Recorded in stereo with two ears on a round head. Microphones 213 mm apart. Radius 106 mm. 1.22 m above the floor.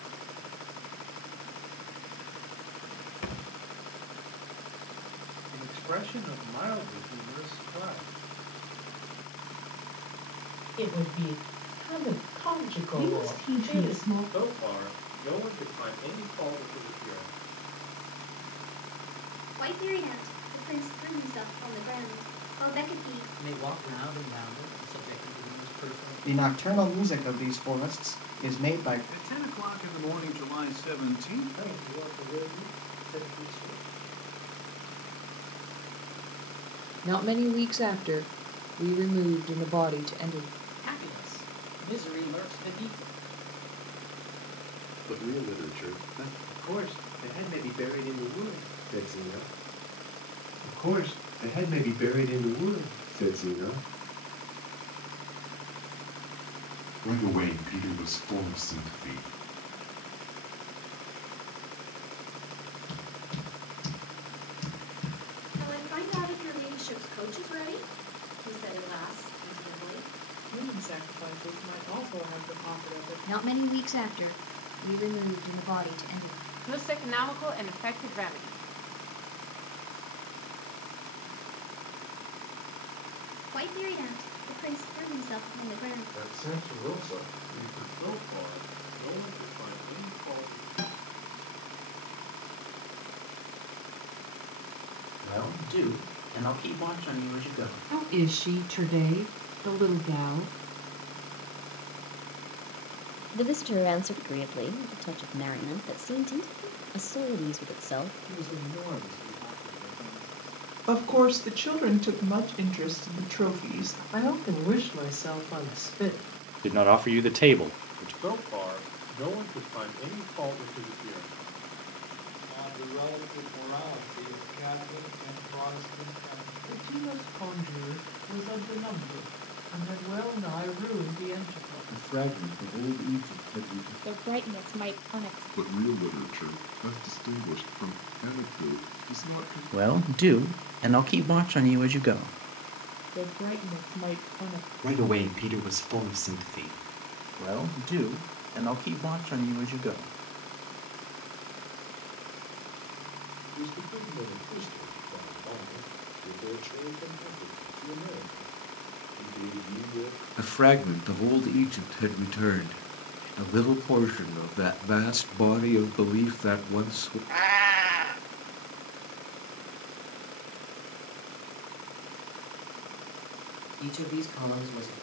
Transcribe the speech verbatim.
An expression of mildly humorous surprise. It would be kind of conjugal. You must teach me a small... So far, no one could find any fault with his appearance. Quite wearied out, the prince threw himself on the ground, while Becafigue may walk round and round it, and subjected to the most personal... The nocturnal music of these forests is made by... At ten o'clock in the morning, July seventeenth... Thank you, Uncle William. Not many weeks after, we removed in the body to enter... Happiness. Misery lurks beneath it. But real literature... Huh? Of course, the head may be buried in the wood, said Zeno. Of course, the head may be buried in the wood, said Zeno. Right away, Peter was full of sympathy. Shall I find out if your ladyship's coach is ready? He said at last, tentatively. Human sacrifices might also have been offered up at... Not many weeks after, we removed in the body to enter. Most economical and effective remedy. Quite wearied out, the prince threw himself upon the ground. At Santa Rosa, we were so far, no one could find any fault. Well, do, and I'll keep watch on you as you go. How is she, Turday, the little gal? The visitor answered agreeably, with a touch of merriment that seemed to indicate a soul at ease with itself. He was enormously popular. Of course, the children took much interest in the trophies. I often wished myself on a spit. Did not offer you the table. But so far, no one could find any fault with his appearance. On the relative morality of Catholic and Protestant countries. Fatima's conjurer was of the number, and had well nigh ruined the enterprise. A fragment of old Egypt had returned. Their brightness might unex. But real literature, as distinguished from anecdote, is not... Well, do, and I'll keep watch on you as you go. Their brightness might unex. Right away, Peter was full of sympathy. Well, do, and I'll keep watch on you as you go. Was the good men of wisdom gone by with their train from Africa to America? New York. A fragment of old Egypt had returned, a little portion of that vast body of belief that once was... Each of these columns was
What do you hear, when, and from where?
3.2 s a thud: 65° left (ahead or behind), 2.5 m
5.5 s a man speaking: 35° right (ahead or behind), 2 m
10.8 s a woman speaking: 25° left (ahead or behind), 6 m
12.9 s a woman speaking: 75° left (ahead or behind), 4.5 m
14.3 s a man speaking: 45° left (ahead or behind), 3 m
19.6 s a woman speaking: 50° left (ahead or behind), 4 m
23.4 s a man speaking: 55° left (ahead or behind), 4 m
26.2 s a man speaking: 25° left (ahead or behind), 2.5 m
29.1 s a man speaking: 70° left (ahead or behind), 1.6 m
31.6 s a man speaking: 45° left (ahead or behind), 4 m
37.0 s a woman speaking: 20° right (ahead or behind), 1.2 m
40.8 s a man speaking: 80° left, 2.5 m
45.1 s a man speaking: 5° left (ahead or behind), 2.5 m
46.5 s a man speaking: 55° left (ahead or behind), 2.5 m
50.6 s a man speaking: 45° left (ahead or behind), 6 m
57.0 s a man speaking: 35° left (ahead or behind), 2.5 m
62.9 s tapping: 50° left (ahead or behind), 4.5 m
65.6 s a woman speaking: 45° left (ahead or behind), 4.5 m
70.5 s a woman speaking: 40° left (ahead or behind), 3.5 m
73.3 s a woman speaking: 70° left (ahead or behind), 1.5 m
76.7 s a woman speaking: 5° left (ahead or behind), 1.6 m
83.5 s a woman speaking: 40° left (ahead or behind), 1.9 m
86.2 s a man speaking: 20° left (ahead or behind), 4 m
88.0 s a man speaking: 80° left, 2.0 m
90.8 s a guitar: 60° left (ahead or behind), 4 m
95.2 s a man speaking: 80° left, 3.5 m
97.9 s a woman speaking: 60° right (ahead or behind), 1.1 m
103.3 s a woman speaking: 25° left (ahead or behind), 0.6 m
108.2 s a man speaking: 40° left (ahead or behind), 7 m
110.9 s a woman speaking: 35° right (ahead or behind), 1.9 m
114.1 s a woman speaking: 15° left (ahead or behind), 3 m
116.6 s a man speaking: 35° right (ahead or behind), 0.8 m
118.2 s a man speaking: 15° left (ahead or behind), 1.8 m
122.5 s a man speaking: 35° left (ahead or behind), 4 m
126.7 s a woman speaking: 15° left (ahead or behind), 4.5 m
131.9 s a man speaking: 20° left (ahead or behind), 1.3 m
134.1 s a woman speaking: 25° right (ahead or behind), 1.1 m
135.6 s a man speaking: 75° left (ahead or behind), 1.2 m
139.7 s a man speaking: 40° right (ahead or behind), 0.6 m
143.2 s a woman speaking: 35° left (ahead or behind), 1.1 m
144.8 s a man speaking: 30° right (ahead or behind), 1.7 m
147.4 s a man speaking: 15° right (ahead or behind), 1.2 m
153.5 s a man speaking: 40° left (ahead or behind), 3.5 m
160.4 s a man speaking: 65° left (ahead or behind), 1.1 m
167.3 s a cat meowing: 40° right (ahead or behind), 0.7 m
173.8 s a man speaking: 80° left, 3 m